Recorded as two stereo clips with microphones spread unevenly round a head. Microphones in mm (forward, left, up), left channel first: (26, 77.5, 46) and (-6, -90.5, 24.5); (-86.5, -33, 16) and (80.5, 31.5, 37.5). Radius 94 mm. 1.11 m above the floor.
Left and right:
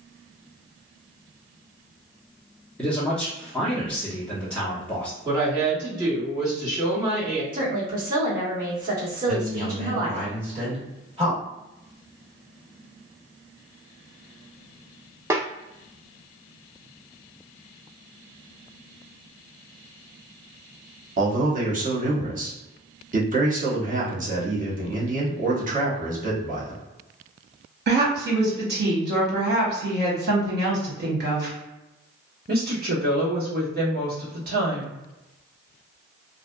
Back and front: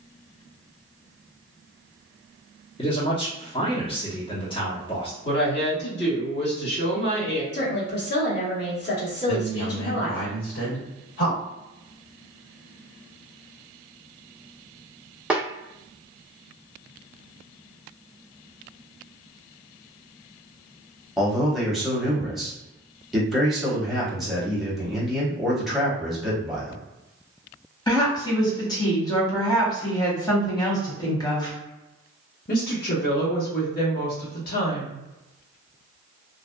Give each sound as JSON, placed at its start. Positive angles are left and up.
{"t": 2.8, "sound": "a man speaking", "azimuth_deg": 170, "distance_m": 0.8}
{"t": 5.2, "sound": "a woman speaking", "azimuth_deg": -170, "distance_m": 1.7}
{"t": 7.5, "sound": "a woman speaking", "azimuth_deg": -135, "distance_m": 1.5}
{"t": 9.3, "sound": "a man speaking", "azimuth_deg": -155, "distance_m": 1.6}
{"t": 15.3, "sound": "a snare drum", "azimuth_deg": -35, "distance_m": 0.5}
{"t": 21.2, "sound": "a man speaking", "azimuth_deg": -70, "distance_m": 1.0}
{"t": 27.9, "sound": "a woman speaking", "azimuth_deg": -90, "distance_m": 1.2}
{"t": 32.5, "sound": "a woman speaking", "azimuth_deg": -125, "distance_m": 1.4}